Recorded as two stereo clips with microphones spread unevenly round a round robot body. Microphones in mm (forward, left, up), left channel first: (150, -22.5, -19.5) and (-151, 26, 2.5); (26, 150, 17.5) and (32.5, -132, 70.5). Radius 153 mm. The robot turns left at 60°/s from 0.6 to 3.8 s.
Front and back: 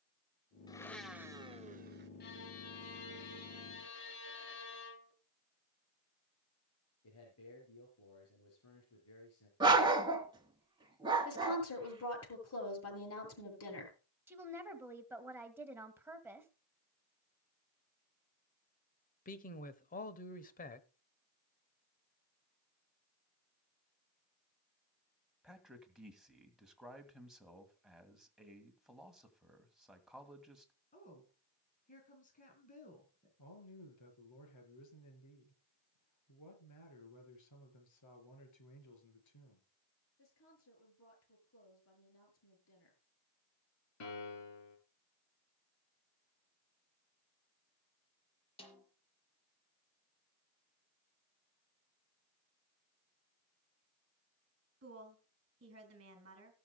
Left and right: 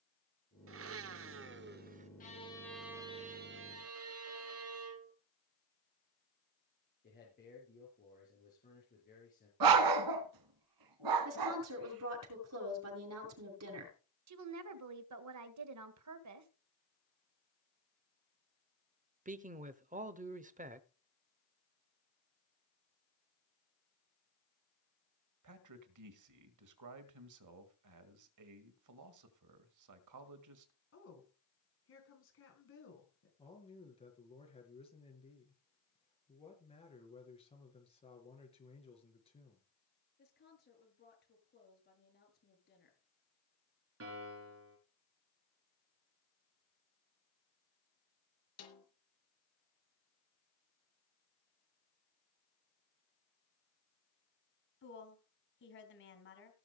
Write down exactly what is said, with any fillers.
This concert was brought to a close by the announcement of dinner. She will never believe but what I did it on purpose. Speaking with all due respect, Patrick Deasy described himself as a philosopher, psychologist. Oh, here comes Captain Bill. All knew that the Lord had risen indeed. What matter whether some of them saw one or two angels in the tomb? This concert was brought to a close by the announcement of dinner. Fool, he heard the man mutter.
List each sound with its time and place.
0.7 s a blender: 70° right, 0.7 m; by 2.1 s 155° right, 0.7 m
2.2 s a violin: 45° left, 2 m; by 5.1 s 55° right, 2 m
7.0 s a man speaking: 35° left, 4.5 m
9.6 s a dog barking: 110° right, 1.4 m
11.2 s a woman speaking: 55° right, 7 m
14.3 s a woman speaking: 105° right, 1.6 m
19.2 s a man speaking: 30° right, 1.0 m
25.4 s a man speaking: 100° right, 2 m
30.9 s a woman speaking: 55° left, 4 m
33.4 s a man speaking: 25° left, 5 m
40.2 s a woman speaking: 40° left, 6.5 m
44.0 s a piano: 45° right, 6 m
48.6 s a snare drum: 65° left, 4 m
54.8 s a woman speaking: 120° left, 2.5 m